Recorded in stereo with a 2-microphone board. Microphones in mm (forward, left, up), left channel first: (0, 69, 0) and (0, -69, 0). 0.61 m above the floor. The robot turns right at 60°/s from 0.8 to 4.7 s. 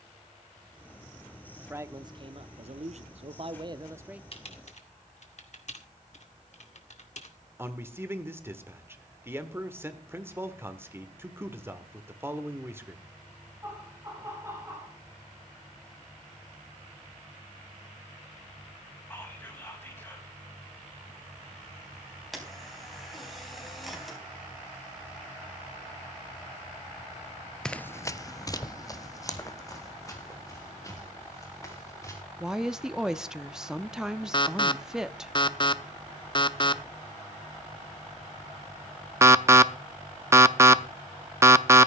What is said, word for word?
fragments came up as illusions or by way of illustration. On receiving this dispatch, the Emperor sent Prince Volkonsky to Kutuzov with the following rescript. Why is the oyster sometimes unfit?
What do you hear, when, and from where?
1.6 s a man speaking: 170° right, 0.8 m; by 4.2 s 10° right, 0.8 m
4.3 s typing on a keyboard: 45° left (ahead or behind), 2 m; by 7.4 s 55° left (ahead or behind), 2 m
7.6 s a man speaking: 15° right (ahead or behind), 1.5 m
13.6 s laughter: 20° right (ahead or behind), 6.5 m
19.1 s whispering: 15° left (ahead or behind), 5 m
22.3 s a camera shutter: centre (ahead or behind), 4 m
27.6 s running footsteps: 5° left (ahead or behind), 0.6 m; by 32.2 s 25° left (ahead or behind), 5.5 m
32.4 s a woman speaking: 5° right (ahead or behind), 0.7 m
34.3 s an alarm: 35° left (ahead or behind), 0.7 m
39.2 s an alarm: 20° right (ahead or behind), 0.5 m